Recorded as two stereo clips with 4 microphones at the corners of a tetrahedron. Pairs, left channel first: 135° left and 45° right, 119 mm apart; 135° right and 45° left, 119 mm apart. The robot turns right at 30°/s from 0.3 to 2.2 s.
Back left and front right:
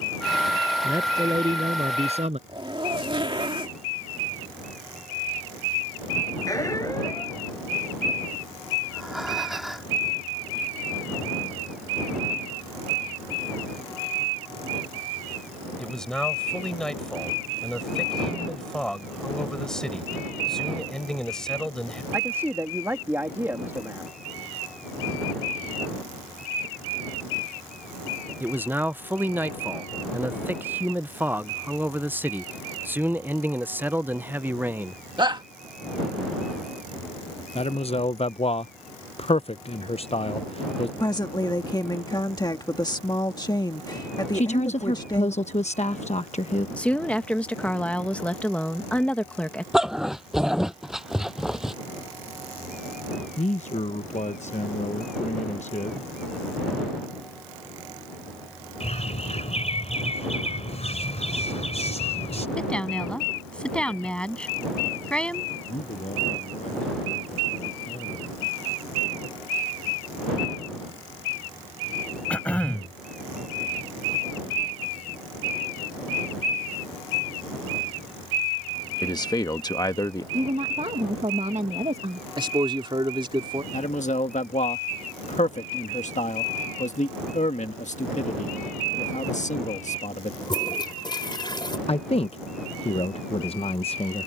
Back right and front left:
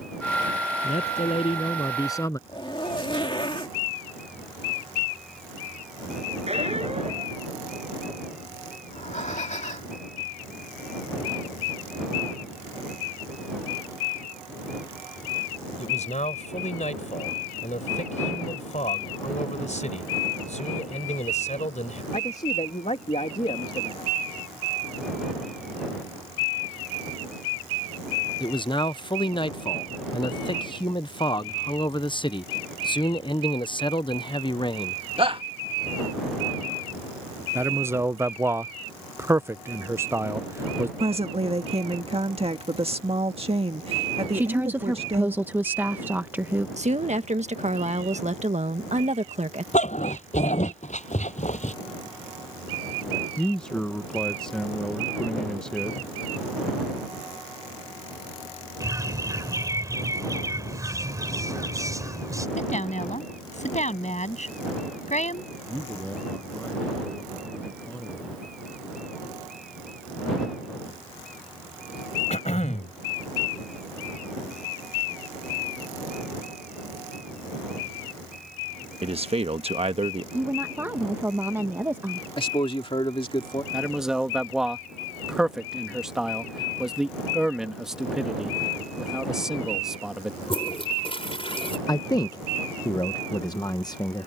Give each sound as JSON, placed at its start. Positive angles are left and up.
{"t": 0.8, "sound": "a man speaking", "azimuth_deg": -115}
{"t": 2.5, "sound": "a zipper", "azimuth_deg": -90}
{"t": 6.5, "sound": "a squeak", "azimuth_deg": 75}
{"t": 8.8, "sound": "breathing", "azimuth_deg": -135}
{"t": 15.8, "sound": "a man speaking", "azimuth_deg": -140}
{"t": 22.1, "sound": "a man speaking", "azimuth_deg": -115}
{"t": 28.4, "sound": "a man speaking", "azimuth_deg": -110}
{"t": 35.2, "sound": "a shout", "azimuth_deg": 5}
{"t": 37.5, "sound": "a man speaking", "azimuth_deg": 110}
{"t": 41.0, "sound": "a woman speaking", "azimuth_deg": 80}
{"t": 44.3, "sound": "a woman speaking", "azimuth_deg": 120}
{"t": 46.8, "sound": "a woman speaking", "azimuth_deg": 55}
{"t": 49.7, "sound": "a dog barking", "azimuth_deg": -130}
{"t": 53.4, "sound": "a man speaking", "azimuth_deg": 140}
{"t": 58.8, "sound": "a bird", "azimuth_deg": 105}
{"t": 62.6, "sound": "a woman speaking", "azimuth_deg": -145}
{"t": 65.7, "sound": "a man speaking", "azimuth_deg": 150}
{"t": 72.3, "sound": "throat clearing", "azimuth_deg": -145}
{"t": 79.0, "sound": "a man speaking", "azimuth_deg": 80}
{"t": 80.3, "sound": "a woman speaking", "azimuth_deg": -25}
{"t": 82.4, "sound": "a man speaking", "azimuth_deg": -95}
{"t": 83.7, "sound": "a man speaking", "azimuth_deg": 130}
{"t": 90.4, "sound": "a toilet flushing", "azimuth_deg": -175}
{"t": 91.9, "sound": "a man speaking", "azimuth_deg": 170}